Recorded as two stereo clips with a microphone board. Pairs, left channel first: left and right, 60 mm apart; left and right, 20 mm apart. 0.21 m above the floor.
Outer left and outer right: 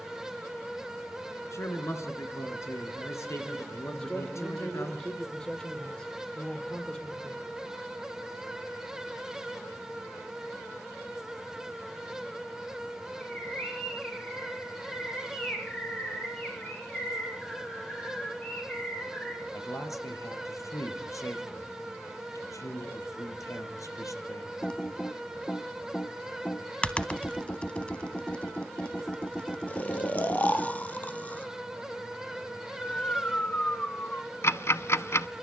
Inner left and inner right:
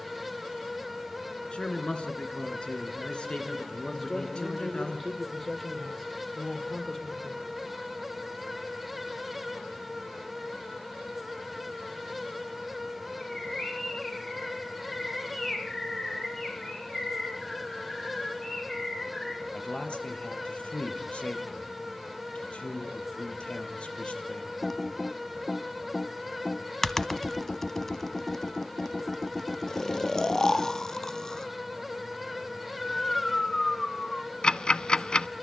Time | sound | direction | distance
1.5 | a man speaking | 55° left (ahead or behind) | 3 m
3.9 | a man speaking | 10° left (ahead or behind) | 6.5 m
13.2 | a bird | 20° left (ahead or behind) | 7.5 m
19.5 | a man speaking | 60° left (ahead or behind) | 4.5 m
24.6 | typing on a keyboard | 20° left (ahead or behind) | 0.9 m
29.7 | snoring | 25° left (ahead or behind) | 0.8 m
34.4 | ticking | 50° left (ahead or behind) | 0.6 m